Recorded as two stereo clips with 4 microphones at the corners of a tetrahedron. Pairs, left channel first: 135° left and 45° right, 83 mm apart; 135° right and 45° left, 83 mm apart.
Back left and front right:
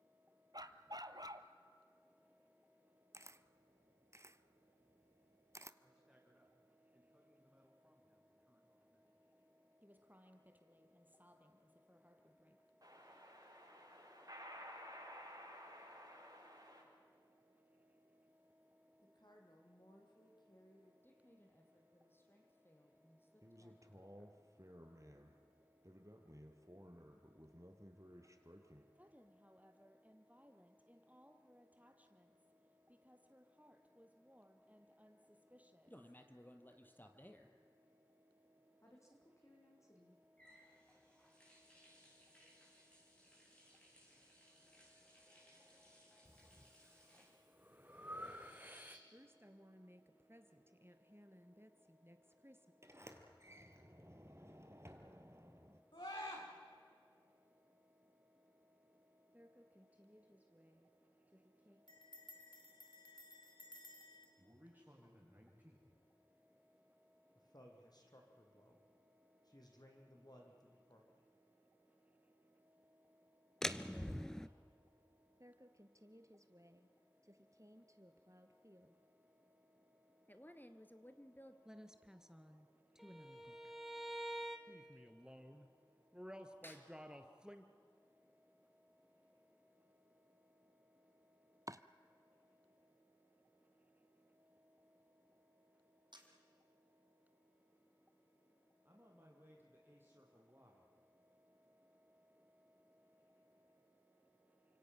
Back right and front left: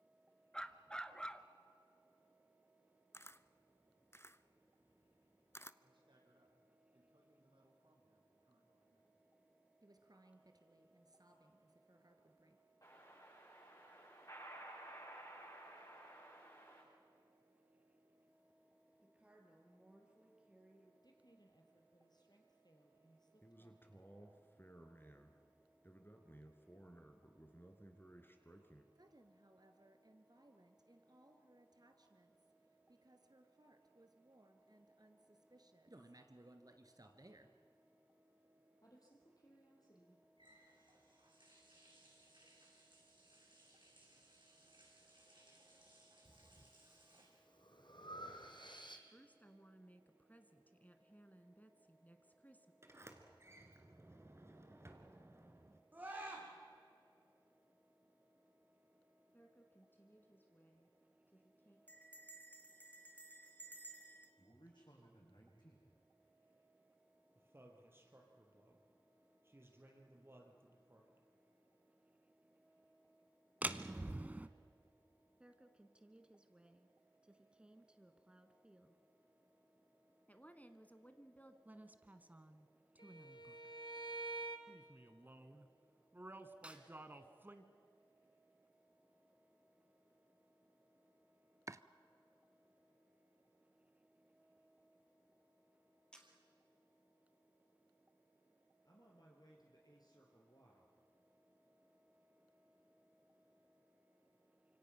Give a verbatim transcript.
He was crying bitterly and sobbing as if her heart would break. The cardinal mournfully carried a dictated effort, but his strength failed and he slipped. He was a tall, fair man, evidently a foreigner, but with nothing very striking. Sudden, however, and violent in all her attachments, because her heart was warm and unsuspicious. You don't imagine we're going to let you stop there? Out of simple curiosity. First, I want to make a present to Aunt Hannah and Betsy next Christmas. Ah! Erica continued his way to the king. You will reach London at nine p m A thug has struck her blow. She is draining the blood of the departed. Ferko continued his way till he came to a plowed field. At one end was a wooden building. Let us pass on to another book. Leave me alone, or else by God I'll fling... I'm on my way to the A Circle Rock.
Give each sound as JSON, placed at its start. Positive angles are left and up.
{"t": 0.5, "sound": "a dog barking", "azimuth_deg": -55, "distance_m": 0.7}
{"t": 3.1, "sound": "a camera shutter", "azimuth_deg": -85, "distance_m": 0.5}
{"t": 5.8, "sound": "a man speaking", "azimuth_deg": 35, "distance_m": 5.0}
{"t": 9.8, "sound": "a woman speaking", "azimuth_deg": 20, "distance_m": 2.5}
{"t": 12.8, "sound": "an explosion", "azimuth_deg": -85, "distance_m": 7.5}
{"t": 19.0, "sound": "a woman speaking", "azimuth_deg": 120, "distance_m": 4.0}
{"t": 21.0, "sound": "a woman speaking", "azimuth_deg": -165, "distance_m": 3.0}
{"t": 23.4, "sound": "a man speaking", "azimuth_deg": -80, "distance_m": 2.0}
{"t": 28.9, "sound": "a woman speaking", "azimuth_deg": 25, "distance_m": 2.0}
{"t": 35.9, "sound": "a man speaking", "azimuth_deg": 75, "distance_m": 2.0}
{"t": 38.8, "sound": "a woman speaking", "azimuth_deg": -175, "distance_m": 5.0}
{"t": 40.4, "sound": "a running tap", "azimuth_deg": 60, "distance_m": 6.0}
{"t": 46.2, "sound": "breathing", "azimuth_deg": -110, "distance_m": 1.8}
{"t": 49.1, "sound": "a woman speaking", "azimuth_deg": -80, "distance_m": 1.4}
{"t": 52.8, "sound": "a sliding door", "azimuth_deg": 0, "distance_m": 1.8}
{"t": 55.9, "sound": "a scream", "azimuth_deg": 115, "distance_m": 6.5}
{"t": 59.3, "sound": "a woman speaking", "azimuth_deg": -95, "distance_m": 1.7}
{"t": 61.9, "sound": "a bell", "azimuth_deg": 155, "distance_m": 2.0}
{"t": 64.4, "sound": "a man speaking", "azimuth_deg": -110, "distance_m": 7.5}
{"t": 67.3, "sound": "a man speaking", "azimuth_deg": 105, "distance_m": 4.0}
{"t": 73.6, "sound": "a door slam", "azimuth_deg": 65, "distance_m": 0.7}
{"t": 75.4, "sound": "a woman speaking", "azimuth_deg": -30, "distance_m": 1.4}
{"t": 80.3, "sound": "a woman speaking", "azimuth_deg": 170, "distance_m": 1.2}
{"t": 81.7, "sound": "a woman speaking", "azimuth_deg": 25, "distance_m": 1.2}
{"t": 83.0, "sound": "a violin", "azimuth_deg": -135, "distance_m": 1.5}
{"t": 84.7, "sound": "a man speaking", "azimuth_deg": 20, "distance_m": 1.4}
{"t": 86.6, "sound": "a snare drum", "azimuth_deg": 105, "distance_m": 1.7}
{"t": 91.7, "sound": "chopping", "azimuth_deg": -5, "distance_m": 0.5}
{"t": 96.1, "sound": "a camera shutter", "azimuth_deg": -55, "distance_m": 2.5}
{"t": 98.8, "sound": "a man speaking", "azimuth_deg": -105, "distance_m": 3.0}